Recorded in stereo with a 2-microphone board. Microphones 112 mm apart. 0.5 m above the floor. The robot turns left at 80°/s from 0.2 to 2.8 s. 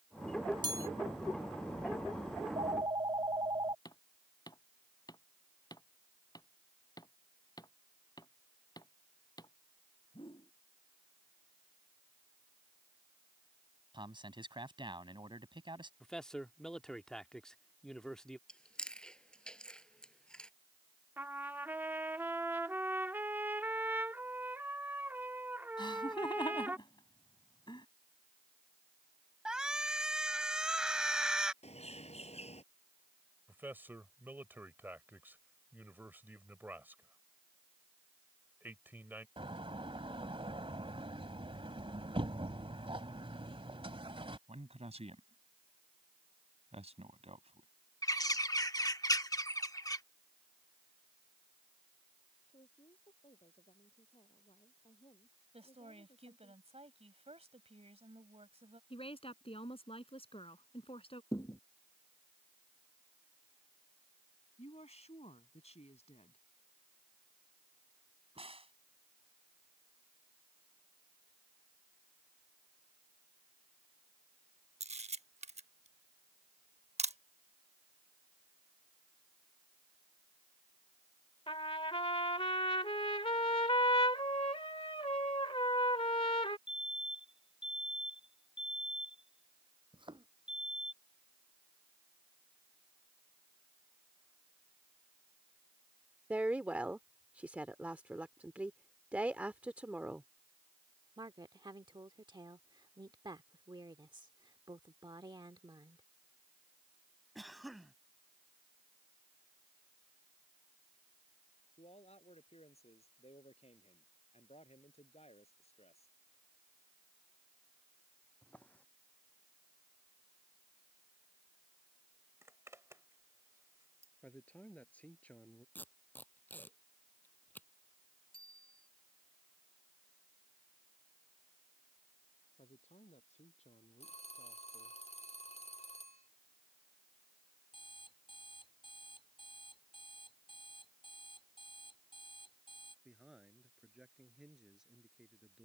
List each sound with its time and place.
0.6 s a chime: 45° right (ahead or behind); by 0.9 s 25° right (ahead or behind)
2.4 s a phone ringing: 95° right; by 3.8 s 130° right
3.9 s hammering: 35° left (ahead or behind)
10.1 s a whoosh: 50° left (ahead or behind)
13.9 s a man speaking: 45° right (ahead or behind)
16.0 s a man speaking: 5° left (ahead or behind)
18.5 s chewing: 5° left (ahead or behind)
21.2 s a trumpet: 20° right (ahead or behind)
25.8 s laughter: 45° left (ahead or behind)
29.4 s a shout: 5° right (ahead or behind)
31.6 s a bird: 75° left (ahead or behind)
33.5 s a man speaking: 20° right (ahead or behind)
39.4 s a door slam: 55° right (ahead or behind)
44.5 s a man speaking: 70° right (ahead or behind)
48.0 s a bird: 35° left (ahead or behind)
52.5 s a woman speaking: 65° left (ahead or behind)
55.5 s a woman speaking: 70° right (ahead or behind)
58.9 s a woman speaking: 60° left (ahead or behind)
61.3 s a thud: 30° left (ahead or behind)
64.6 s a woman speaking: 80° left
68.3 s a crack: 60° right (ahead or behind)
74.8 s a camera shutter: 80° right
81.5 s a trumpet: 55° left (ahead or behind)
86.7 s a fire alarm: 50° left (ahead or behind)
89.9 s a thud: 45° right (ahead or behind)
96.3 s a woman speaking: 15° right (ahead or behind)
101.2 s a woman speaking: 45° right (ahead or behind)
107.3 s a cough: centre (ahead or behind)
111.8 s a man speaking: 70° left (ahead or behind)
118.4 s a drawer: 15° left (ahead or behind)
122.4 s a zipper: 25° right (ahead or behind)
124.2 s a man speaking: 15° left (ahead or behind)
125.8 s tape being pulled: 15° left (ahead or behind)
128.3 s a bicycle bell: 55° left (ahead or behind)
132.6 s a man speaking: 85° left
134.0 s a phone ringing: 75° left (ahead or behind)
137.7 s an alarm clock: 50° left (ahead or behind)
143.1 s a man speaking: 5° right (ahead or behind)